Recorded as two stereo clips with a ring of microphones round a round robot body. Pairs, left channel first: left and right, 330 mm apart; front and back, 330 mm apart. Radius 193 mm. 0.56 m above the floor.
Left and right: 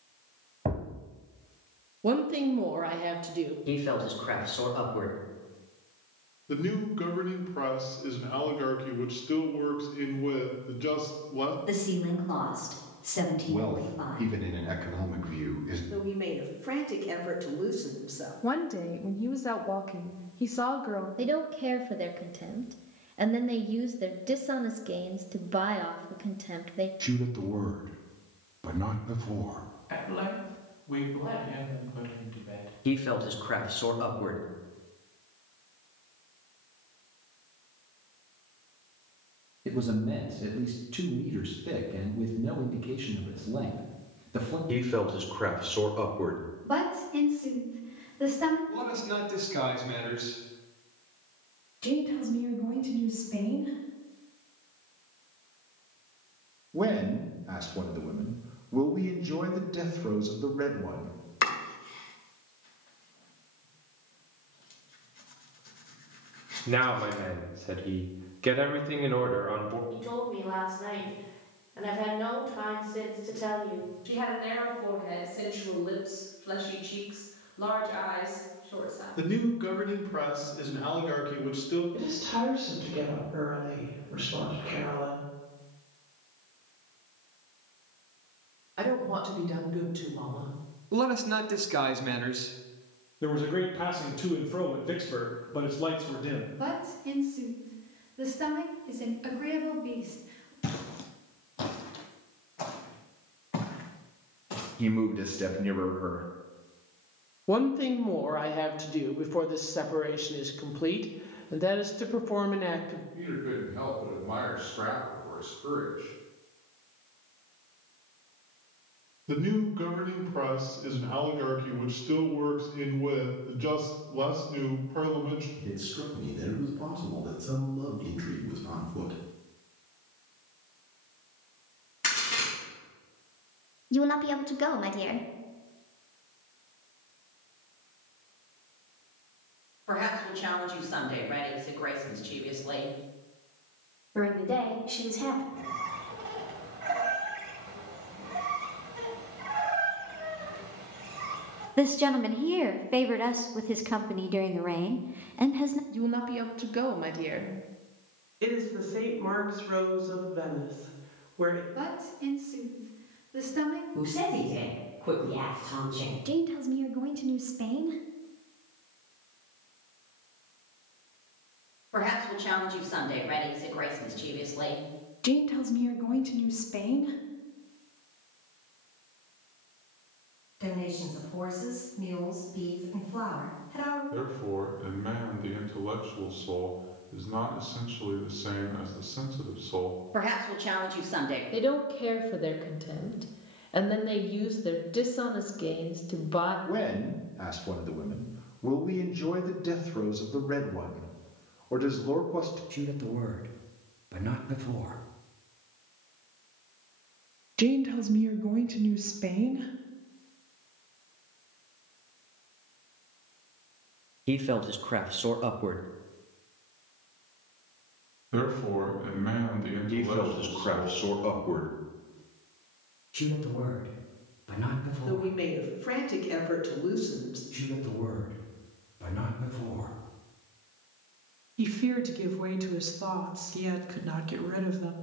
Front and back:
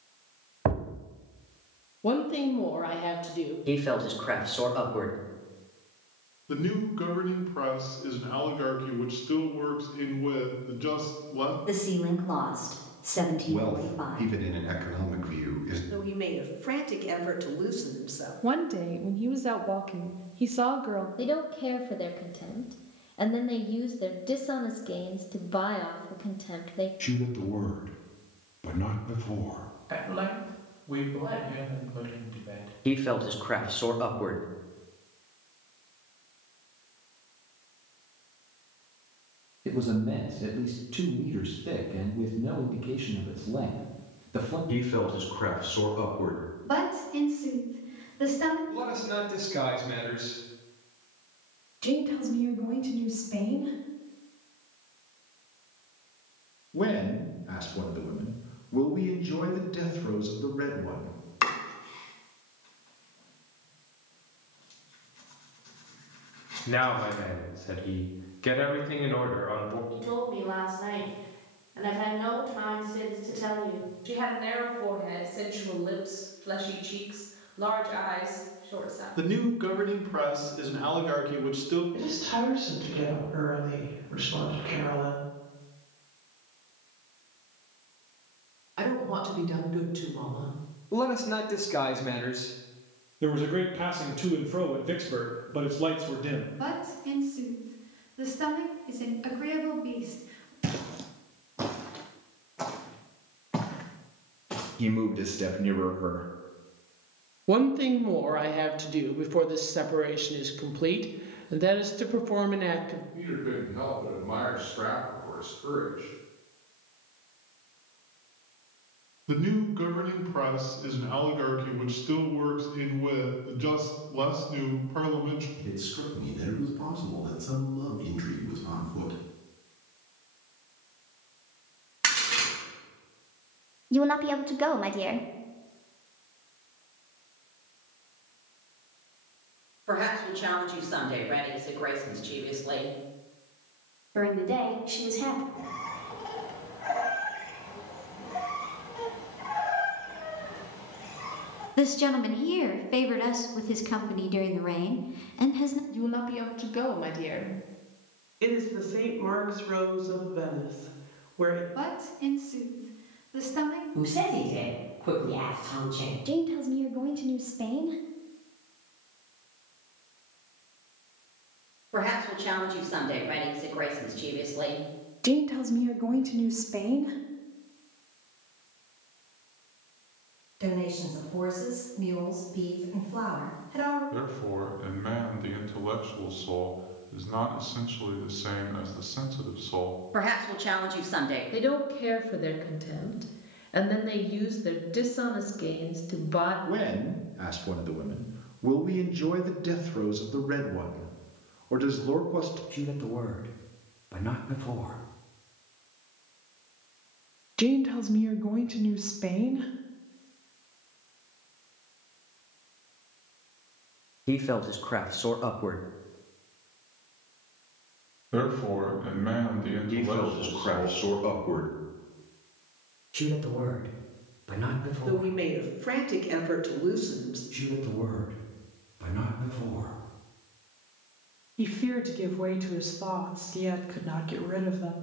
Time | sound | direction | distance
0.7 | a thud | 160° right | 0.8 m
2.0 | a woman speaking | 50° right | 0.8 m
3.7 | a man speaking | 90° left | 2.5 m
6.5 | a man speaking | 35° left | 1.6 m
11.7 | a woman speaking | 80° left | 2.5 m
13.5 | a man speaking | 165° right | 1.7 m
15.9 | a woman speaking | 170° right | 1.4 m
18.4 | a woman speaking | 150° left | 0.7 m
21.2 | a woman speaking | 55° right | 0.6 m
27.0 | a man speaking | 30° right | 0.9 m
29.9 | a woman speaking | 105° left | 3 m
32.9 | a man speaking | 85° left | 1.2 m
39.6 | a man speaking | 135° right | 1.3 m
44.7 | a man speaking | 5° right | 1.6 m
46.6 | a woman speaking | 175° right | 3.5 m
48.7 | a man speaking | 115° right | 2 m
51.8 | a woman speaking | 145° left | 3.5 m
56.7 | a man speaking | 15° right | 1.5 m
61.4 | chopping | 40° left | 1.8 m
66.7 | a man speaking | 30° right | 1.1 m
69.9 | a woman speaking | straight behind | 2.5 m
74.0 | a woman speaking | 120° left | 2.5 m
79.2 | a man speaking | 145° left | 1.8 m
81.9 | a woman speaking | 160° right | 2.5 m
88.8 | a woman speaking | 150° right | 2 m
90.9 | a man speaking | 80° right | 0.8 m
93.2 | a man speaking | 150° left | 1.1 m
96.5 | a woman speaking | 145° right | 2 m
100.6 | footsteps | 135° left | 0.6 m
104.8 | a man speaking | 165° right | 0.9 m
107.5 | a woman speaking | 165° left | 0.8 m
113.1 | a man speaking | 145° right | 2 m
119.3 | a man speaking | 155° right | 2 m
125.6 | a man speaking | 150° right | 3.5 m
132.0 | a crack | 160° left | 3.5 m
133.9 | a woman speaking | 100° left | 0.8 m
139.9 | a woman speaking | 130° left | 4 m
144.2 | a woman speaking | 175° left | 3.5 m
145.5 | a squeak | 30° right | 1.8 m
151.8 | a woman speaking | 5° right | 0.8 m
155.9 | a woman speaking | 50° right | 0.9 m
158.4 | a woman speaking | 145° right | 2 m
161.7 | a woman speaking | 150° right | 1.5 m
163.9 | a woman speaking | 155° right | 2.5 m
166.2 | a woman speaking | 110° right | 0.9 m
171.9 | a woman speaking | 115° left | 2 m
175.2 | a woman speaking | 100° left | 1.1 m
180.6 | a woman speaking | 140° left | 3 m
184.1 | a man speaking | 160° right | 1.5 m
190.1 | a woman speaking | 145° right | 1.0 m
191.5 | a woman speaking | 30° left | 1.1 m
196.7 | a man speaking | 165° left | 1.2 m
202.7 | a man speaking | 80° right | 1.0 m
207.6 | a woman speaking | 95° right | 0.6 m
214.3 | a man speaking | 65° right | 0.6 m
218.3 | a man speaking | 95° right | 2 m
219.9 | a man speaking | 45° left | 1.3 m
223.1 | a man speaking | 135° left | 1.9 m
225.1 | a woman speaking | 130° left | 1.7 m
227.5 | a man speaking | 160° left | 3 m
231.6 | a woman speaking | 100° right | 1.0 m